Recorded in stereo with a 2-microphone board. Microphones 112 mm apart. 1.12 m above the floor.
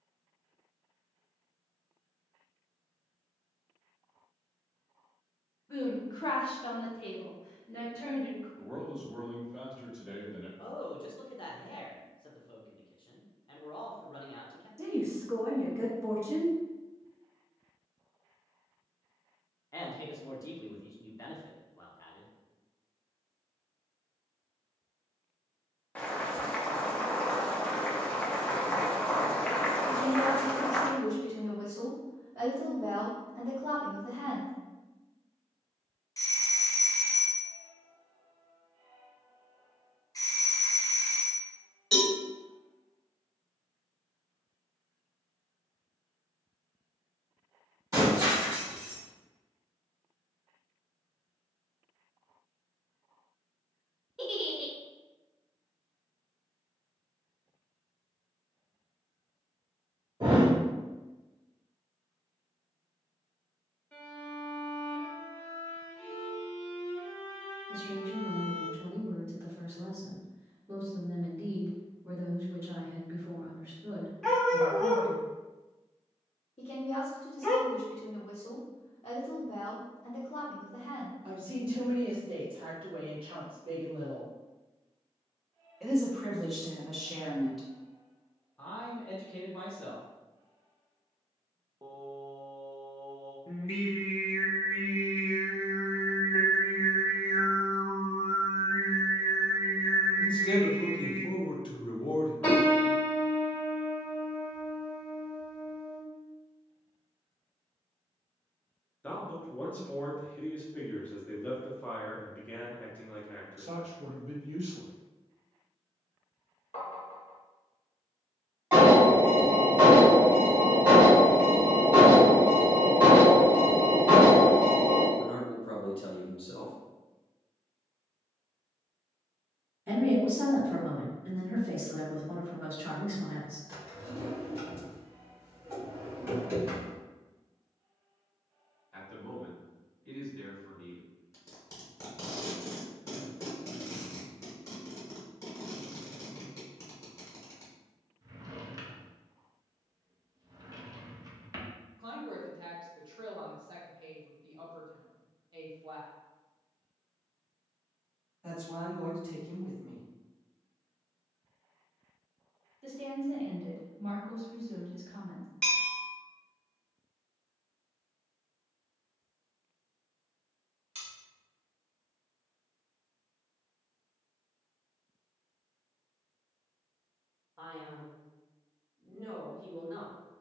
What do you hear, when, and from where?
5.7 s a woman speaking: 25° left (ahead or behind), 0.9 m; by 8.5 s 20° left (ahead or behind), 1.4 m
8.6 s a man speaking: 10° right (ahead or behind), 1.2 m
10.6 s a man speaking: 50° left (ahead or behind), 0.6 m
14.8 s a woman speaking: 25° right (ahead or behind), 0.6 m
19.7 s a man speaking: 30° left (ahead or behind), 0.6 m
25.9 s boiling: 15° left (ahead or behind), 0.6 m
29.9 s a woman speaking: 30° right (ahead or behind), 0.9 m
36.2 s a doorbell: 30° left (ahead or behind), 0.6 m
41.9 s a cowbell: 5° left (ahead or behind), 1.2 m
47.9 s breaking glass: 30° right (ahead or behind), 1.6 m
54.2 s a giggle: 5° right (ahead or behind), 0.6 m
60.2 s a thud: 45° right (ahead or behind), 1.1 m
63.9 s a violin: 10° left (ahead or behind), 0.7 m
67.7 s a woman speaking: 25° right (ahead or behind), 1.2 m
74.2 s a dog barking: 5° left (ahead or behind), 0.6 m
76.6 s a woman speaking: 50° left (ahead or behind), 0.6 m
81.2 s a woman speaking: 50° right (ahead or behind), 0.9 m
85.8 s a woman speaking: centre (ahead or behind), 1.1 m
88.6 s a man speaking: 15° left (ahead or behind), 0.7 m
91.8 s singing: 35° right (ahead or behind), 0.5 m
93.5 s singing: 60° left (ahead or behind), 0.6 m
100.2 s a man speaking: 50° left (ahead or behind), 0.6 m
102.4 s a piano: 15° left (ahead or behind), 1.3 m
109.0 s a man speaking: 15° left (ahead or behind), 0.7 m
113.6 s a man speaking: 90° right, 0.9 m
116.7 s tapping: 70° left (ahead or behind), 0.7 m
118.7 s an alarm: 15° right (ahead or behind), 1.7 m
125.2 s a man speaking: 55° left (ahead or behind), 0.7 m
129.9 s a woman speaking: 20° right (ahead or behind), 1.2 m
133.7 s a drawer: 25° right (ahead or behind), 1.6 m
138.9 s a man speaking: 10° left (ahead or behind), 1.6 m
141.3 s tape being pulled: 30° left (ahead or behind), 0.9 m
148.2 s a drawer: 35° right (ahead or behind), 0.5 m
152.0 s a woman speaking: 40° right (ahead or behind), 0.9 m
158.4 s a man speaking: 15° right (ahead or behind), 1.6 m
162.8 s a woman speaking: 70° right (ahead or behind), 1.0 m
165.6 s a bell: 5° left (ahead or behind), 0.7 m
170.9 s cutlery clinking: 65° right (ahead or behind), 1.0 m
177.6 s a man speaking: 25° right (ahead or behind), 1.3 m